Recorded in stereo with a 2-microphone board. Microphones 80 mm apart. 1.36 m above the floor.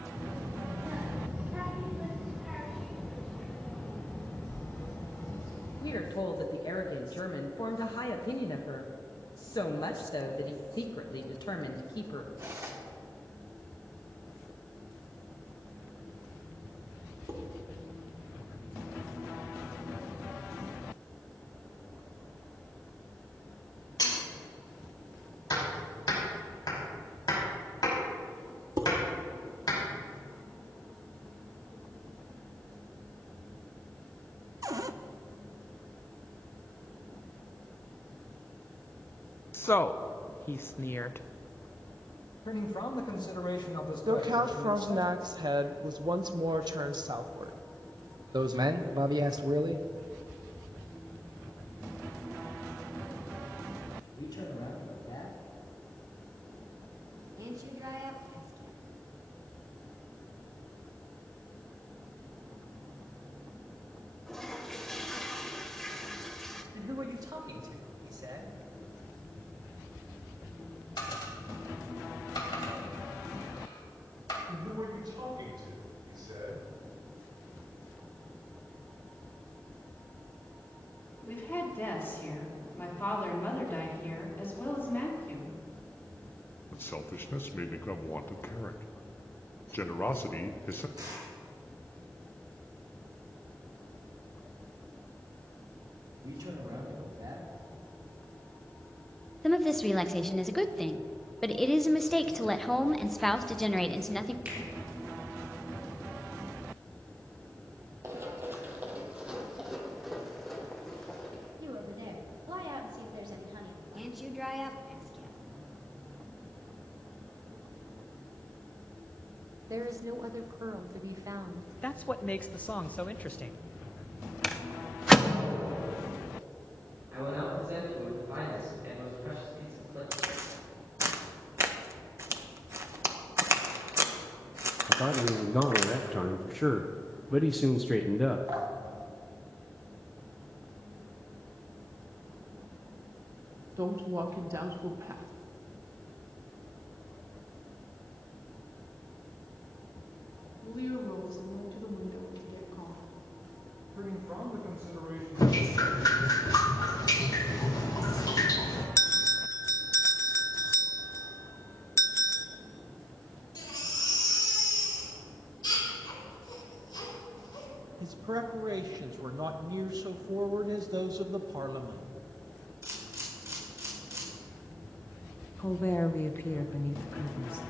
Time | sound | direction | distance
0.1 | a child speaking | 45° right (ahead or behind) | 3 m
5.8 | a woman speaking | 70° left (ahead or behind) | 1.1 m
12.4 | cutlery clinking | 40° right (ahead or behind) | 1.9 m
17.3 | dishes clattering | 50° right (ahead or behind) | 2 m
24.0 | breaking glass | 65° left (ahead or behind) | 3 m
25.5 | hammering | 70° left (ahead or behind) | 5 m
28.8 | dishes clattering | 55° right (ahead or behind) | 1.8 m
34.6 | a cupboard door | 50° right (ahead or behind) | 0.5 m
39.5 | a woman speaking | 30° left (ahead or behind) | 0.5 m
42.5 | a man speaking | 80° left | 1.6 m
44.1 | a woman speaking | 70° right (ahead or behind) | 0.8 m
48.3 | a man speaking | 70° right (ahead or behind) | 0.9 m
54.0 | a man speaking | 80° left | 3.5 m
57.4 | a woman speaking | 50° right (ahead or behind) | 1.6 m
64.3 | a toilet flushing | 5° left (ahead or behind) | 1.1 m
66.7 | a man speaking | 60° right (ahead or behind) | 1.9 m
71.0 | a dropped coin | 75° left (ahead or behind) | 3 m
74.5 | a man speaking | 90° right | 6 m
81.3 | a woman speaking | 30° left (ahead or behind) | 3.5 m
86.7 | a man speaking | 30° left (ahead or behind) | 0.8 m
91.0 | a dropped coin | 65° right (ahead or behind) | 5 m
96.1 | a man speaking | 65° right (ahead or behind) | 3 m
99.4 | a woman speaking | 5° left (ahead or behind) | 0.8 m
104.5 | a finger snap | 25° right (ahead or behind) | 4 m
108.0 | running footsteps | 40° right (ahead or behind) | 1.7 m
111.6 | a woman speaking | 75° right (ahead or behind) | 1.9 m
114.0 | a woman speaking | 5° right (ahead or behind) | 1.9 m
119.7 | a woman speaking | 50° right (ahead or behind) | 0.7 m
121.8 | a man speaking | 20° left (ahead or behind) | 0.5 m
124.4 | a rattle | 5° left (ahead or behind) | 0.9 m
127.1 | a man speaking | 35° right (ahead or behind) | 6 m
130.1 | a crack | 40° right (ahead or behind) | 0.8 m
134.9 | a man speaking | centre (ahead or behind) | 0.6 m
138.5 | dripping | 60° right (ahead or behind) | 1.6 m
143.8 | a woman speaking | 40° right (ahead or behind) | 1.2 m
150.6 | a woman speaking | 80° left | 2.5 m
153.9 | a man speaking | 35° right (ahead or behind) | 2 m
155.4 | dripping | 55° left (ahead or behind) | 0.9 m
159.0 | a bell | 40° left (ahead or behind) | 0.6 m
163.6 | a baby crying | 85° left | 5 m
168.0 | a man speaking | 60° right (ahead or behind) | 1.0 m
172.8 | a camera shutter | 40° right (ahead or behind) | 5.5 m
175.6 | a woman speaking | 30° left (ahead or behind) | 0.9 m